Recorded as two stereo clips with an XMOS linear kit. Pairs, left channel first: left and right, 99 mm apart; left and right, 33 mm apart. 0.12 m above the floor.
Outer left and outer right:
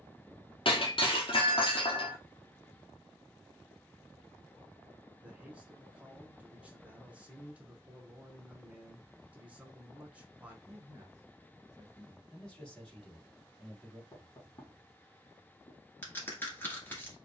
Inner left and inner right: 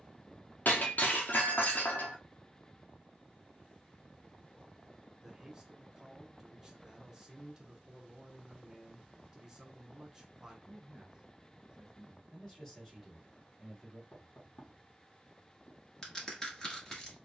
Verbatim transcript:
The haste of the call to reach the battle seemed to the forlorn young man to be something much quieter. Yeah, said he, and mistress said she did, and it could wait.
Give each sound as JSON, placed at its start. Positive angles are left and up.
{"t": 0.7, "sound": "breaking glass", "side_deg": 60, "distance_m": 0.8}
{"t": 5.2, "sound": "a man speaking", "side_deg": -15, "distance_m": 1.1}
{"t": 10.7, "sound": "a man speaking", "side_deg": -25, "distance_m": 1.6}
{"t": 12.3, "sound": "a man speaking", "side_deg": 10, "distance_m": 2.5}
{"t": 14.1, "sound": "knocking", "side_deg": 35, "distance_m": 1.1}
{"t": 16.0, "sound": "a crack", "side_deg": 20, "distance_m": 1.2}